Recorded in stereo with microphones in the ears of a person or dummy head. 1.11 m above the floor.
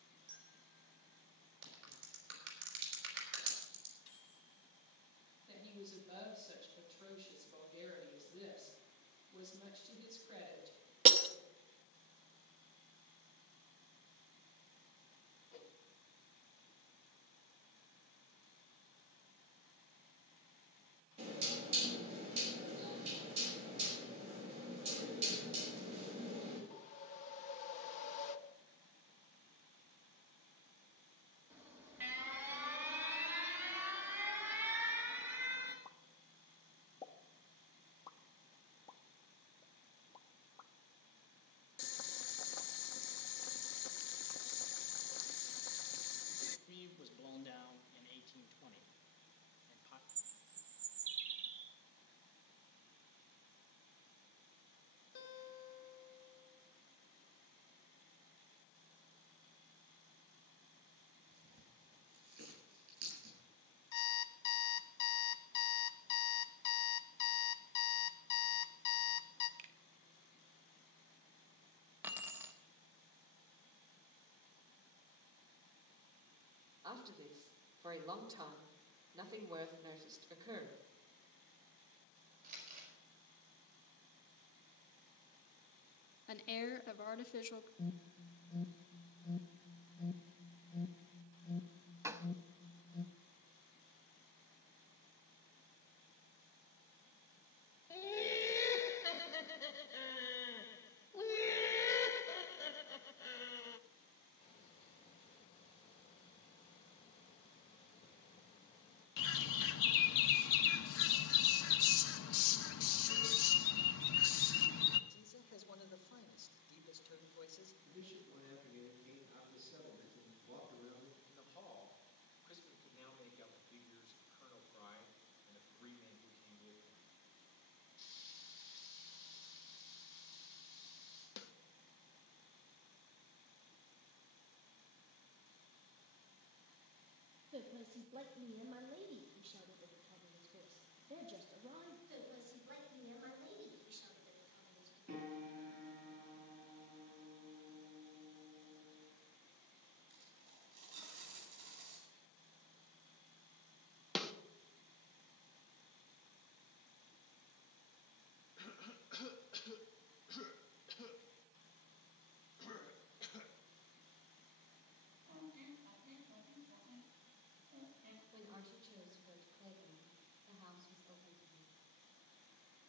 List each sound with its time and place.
0.3 s a bell: 65° right (ahead or behind), 5.5 m
1.6 s a crack: 65° right (ahead or behind), 5 m
4.1 s a microwave: 35° left (ahead or behind), 5.5 m
5.5 s a woman speaking: 25° right (ahead or behind), 9.5 m
11.1 s breaking glass: 30° right (ahead or behind), 0.9 m
15.5 s a whoosh: 40° left (ahead or behind), 1.5 m
21.2 s knocking: 35° right (ahead or behind), 6.5 m
26.7 s a whoosh: 35° left (ahead or behind), 0.6 m
31.5 s an alarm: 10° right (ahead or behind), 2.5 m
35.9 s a pop: 20° left (ahead or behind), 0.7 m
41.8 s boiling: 60° left (ahead or behind), 0.6 m
46.7 s a man speaking: 55° left (ahead or behind), 1.4 m
50.1 s a bird: 40° right (ahead or behind), 0.6 m
55.1 s a guitar: 60° left (ahead or behind), 3 m
61.3 s tearing paper: 85° right, 9 m
63.9 s an alarm clock: 60° left (ahead or behind), 1.2 m
69.6 s a finger snap: 35° right (ahead or behind), 0.7 m
72.0 s keys jangling: 5° right (ahead or behind), 1.3 m
76.8 s a woman speaking: 20° right (ahead or behind), 2.5 m
82.4 s crumpling: 40° right (ahead or behind), 5 m
86.3 s a woman speaking: 40° left (ahead or behind), 0.6 m
87.8 s an alarm: 20° left (ahead or behind), 0.7 m
92.0 s a gunshot: 15° right (ahead or behind), 0.6 m
97.9 s laughter: 15° left (ahead or behind), 0.6 m
104.4 s a hiss: 30° left (ahead or behind), 2.5 m
109.2 s a bird: 70° left (ahead or behind), 1.1 m
115.1 s a man speaking: 75° left (ahead or behind), 1.8 m
117.8 s a man speaking: 40° right (ahead or behind), 8.5 m
121.3 s a man speaking: 25° left (ahead or behind), 5.5 m
128.0 s frying: 25° left (ahead or behind), 6.5 m
131.4 s a snare drum: 55° left (ahead or behind), 0.9 m
137.5 s a woman speaking: 35° right (ahead or behind), 1.3 m
142.1 s a woman speaking: 55° right (ahead or behind), 7 m
145.1 s a piano: 45° right (ahead or behind), 4.5 m
150.1 s a dropped coin: 65° right (ahead or behind), 3 m
154.2 s a snare drum: centre (ahead or behind), 0.8 m
158.6 s a cough: 25° left (ahead or behind), 1.5 m
165.3 s a squeak: 45° right (ahead or behind), 5.5 m
168.3 s a woman speaking: 20° right (ahead or behind), 6 m